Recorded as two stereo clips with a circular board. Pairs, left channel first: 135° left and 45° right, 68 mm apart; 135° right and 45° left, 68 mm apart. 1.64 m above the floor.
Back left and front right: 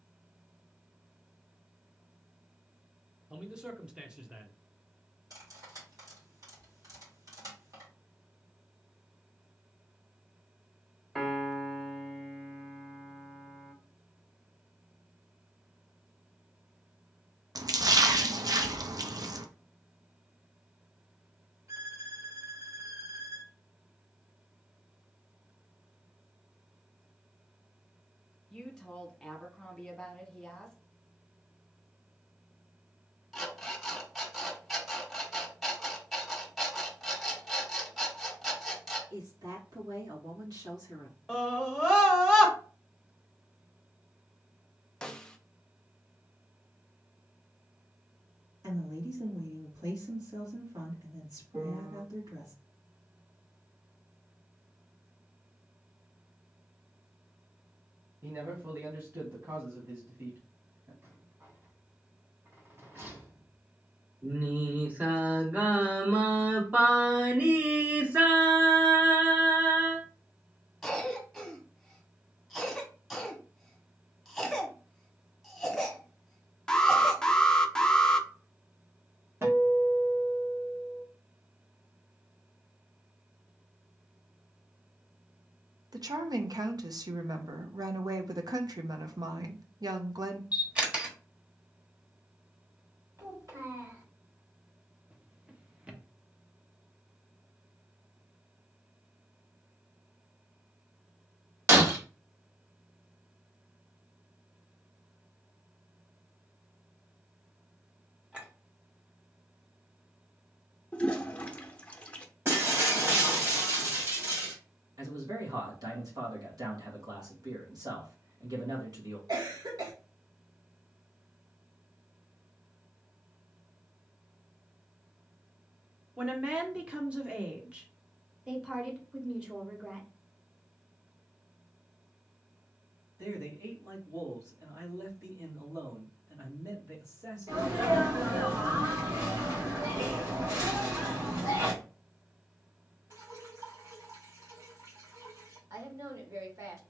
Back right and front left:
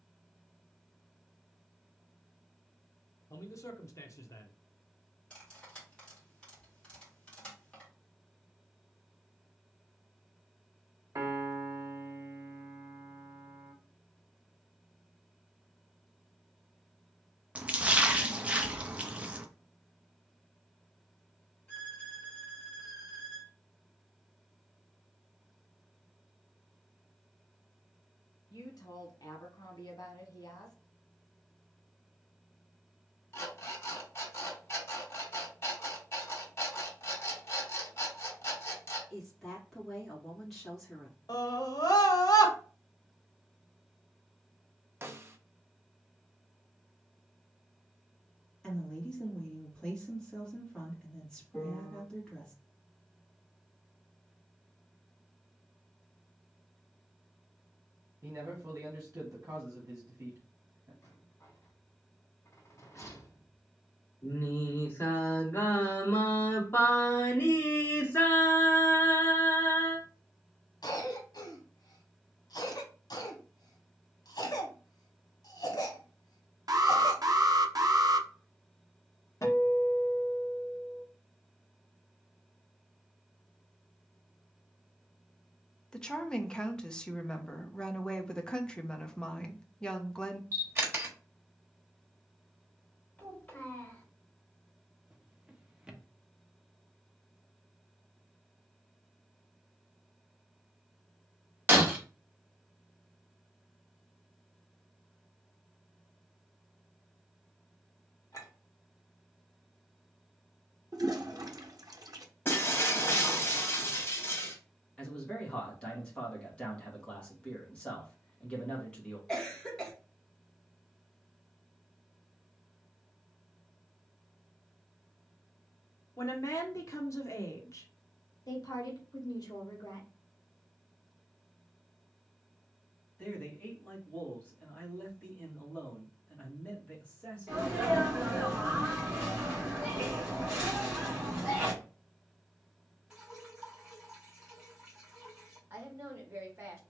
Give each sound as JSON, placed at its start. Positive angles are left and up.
{"t": 3.3, "sound": "a man speaking", "azimuth_deg": -120, "distance_m": 0.9}
{"t": 5.3, "sound": "cutlery clinking", "azimuth_deg": -65, "distance_m": 2.0}
{"t": 11.2, "sound": "a piano", "azimuth_deg": 45, "distance_m": 1.0}
{"t": 17.6, "sound": "a splash", "azimuth_deg": -25, "distance_m": 0.6}
{"t": 21.7, "sound": "a violin", "azimuth_deg": -65, "distance_m": 3.0}
{"t": 28.5, "sound": "a woman speaking", "azimuth_deg": -140, "distance_m": 1.6}
{"t": 33.3, "sound": "an alarm clock", "azimuth_deg": -135, "distance_m": 1.5}
{"t": 39.1, "sound": "a woman speaking", "azimuth_deg": -50, "distance_m": 2.5}
{"t": 41.3, "sound": "a scream", "azimuth_deg": -125, "distance_m": 1.6}
{"t": 45.0, "sound": "a snare drum", "azimuth_deg": 60, "distance_m": 0.6}
{"t": 48.6, "sound": "a woman speaking", "azimuth_deg": -55, "distance_m": 2.5}
{"t": 51.5, "sound": "a piano", "azimuth_deg": -75, "distance_m": 3.0}
{"t": 58.2, "sound": "a man speaking", "azimuth_deg": 5, "distance_m": 1.5}
{"t": 61.0, "sound": "a rattle", "azimuth_deg": -95, "distance_m": 1.4}
{"t": 64.2, "sound": "singing", "azimuth_deg": -95, "distance_m": 1.5}
{"t": 70.8, "sound": "a cough", "azimuth_deg": -135, "distance_m": 1.5}
{"t": 76.7, "sound": "an alarm", "azimuth_deg": 55, "distance_m": 0.6}
{"t": 79.4, "sound": "a guitar", "azimuth_deg": -95, "distance_m": 1.2}
{"t": 85.9, "sound": "a woman speaking", "azimuth_deg": -60, "distance_m": 0.8}
{"t": 90.5, "sound": "a camera shutter", "azimuth_deg": 15, "distance_m": 1.4}
{"t": 93.2, "sound": "a child speaking", "azimuth_deg": -70, "distance_m": 3.0}
{"t": 95.1, "sound": "a drawer", "azimuth_deg": -10, "distance_m": 0.7}
{"t": 101.7, "sound": "breaking glass", "azimuth_deg": -10, "distance_m": 1.3}
{"t": 108.3, "sound": "a clink", "azimuth_deg": -115, "distance_m": 1.5}
{"t": 110.9, "sound": "a toilet flushing", "azimuth_deg": 65, "distance_m": 0.7}
{"t": 112.5, "sound": "breaking glass", "azimuth_deg": -85, "distance_m": 2.5}
{"t": 115.0, "sound": "a man speaking", "azimuth_deg": -60, "distance_m": 2.0}
{"t": 119.3, "sound": "a cough", "azimuth_deg": -55, "distance_m": 1.9}
{"t": 126.2, "sound": "a woman speaking", "azimuth_deg": -115, "distance_m": 1.0}
{"t": 128.5, "sound": "a woman speaking", "azimuth_deg": -120, "distance_m": 1.5}
{"t": 133.2, "sound": "a man speaking", "azimuth_deg": -60, "distance_m": 2.5}
{"t": 137.5, "sound": "a sneeze", "azimuth_deg": -30, "distance_m": 1.8}
{"t": 143.1, "sound": "dripping", "azimuth_deg": -40, "distance_m": 2.5}
{"t": 145.7, "sound": "a woman speaking", "azimuth_deg": -10, "distance_m": 1.4}